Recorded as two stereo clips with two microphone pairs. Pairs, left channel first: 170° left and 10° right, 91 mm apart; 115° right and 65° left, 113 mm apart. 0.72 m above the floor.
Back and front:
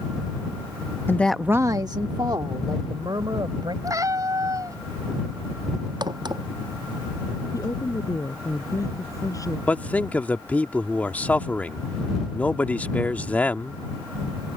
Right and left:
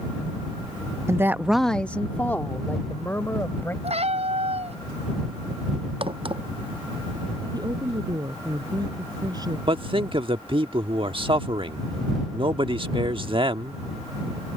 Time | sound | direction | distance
1.1 | a woman speaking | 115° left | ?
3.8 | a cat meowing | 40° left | ?
6.0 | a crack | 25° left | ?
7.5 | a woman speaking | 115° left | ?
9.7 | a man speaking | 95° left | ?